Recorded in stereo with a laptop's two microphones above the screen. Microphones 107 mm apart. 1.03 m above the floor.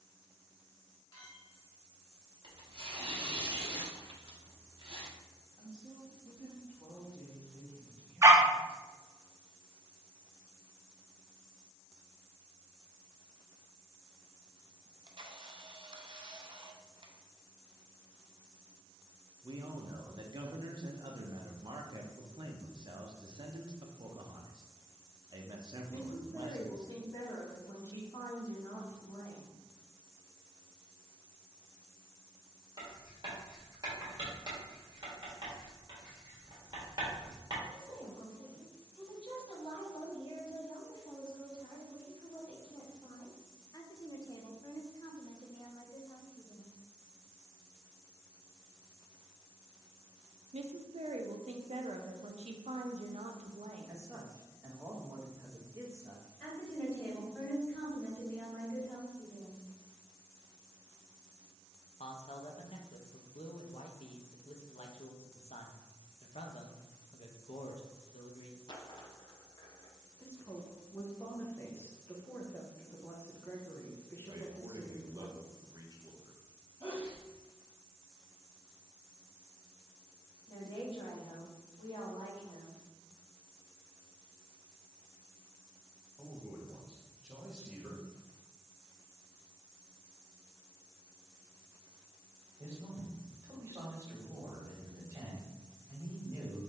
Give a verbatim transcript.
We all know that governors and other men of mark have proclaimed themselves descendants of Pocahontas. They've met several of the Mary will think better of it when she finds you're not to blame. Missus Berry will think better of it when she finds you're not to blame. That's right, and all the more because it is such. At the dinner table, Ernest complimented me on my good housekeeping. Pa held up a necklace with blue and white beads that glistened like jewels in the sun. In front of him was a gorgeous filigree. This hope was Boniface, the fourth after the Blessed Gregory, Bishop of the love of the breeze water. Their nature, I know. We all like him. I will go at once. Shall I see her? His mom told me saw Mister Ward in the tent, and he knew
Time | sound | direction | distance
1.1 | a clink | 40° left (ahead or behind) | 1.2 m
2.4 | tearing paper | 50° right (ahead or behind) | 0.8 m
5.6 | a woman speaking | 10° left (ahead or behind) | 1.4 m
8.2 | a dog barking | 25° right (ahead or behind) | 0.5 m
14.9 | a camera shutter | 50° right (ahead or behind) | 0.5 m
19.4 | a man speaking | 45° right (ahead or behind) | 0.7 m
25.9 | a woman speaking | 25° left (ahead or behind) | 2.0 m
32.8 | writing | 40° right (ahead or behind) | 1.4 m
37.6 | a woman speaking | 50° left (ahead or behind) | 1.8 m
43.7 | a woman speaking | 40° left (ahead or behind) | 0.6 m
50.5 | a woman speaking | 75° right (ahead or behind) | 0.6 m
53.9 | a man speaking | 25° right (ahead or behind) | 0.8 m
56.4 | a woman speaking | 15° left (ahead or behind) | 1.8 m
62.0 | a man speaking | 70° left (ahead or behind) | 0.7 m
68.7 | a dropped coin | 45° left (ahead or behind) | 0.8 m
70.2 | a woman speaking | 20° left (ahead or behind) | 0.8 m
74.3 | a man speaking | 40° right (ahead or behind) | 0.6 m
76.8 | a sneeze | 45° left (ahead or behind) | 1.4 m
80.5 | a woman speaking | 50° left (ahead or behind) | 1.6 m
86.2 | a man speaking | 10° right (ahead or behind) | 0.8 m
92.6 | a man speaking | 35° right (ahead or behind) | 1.7 m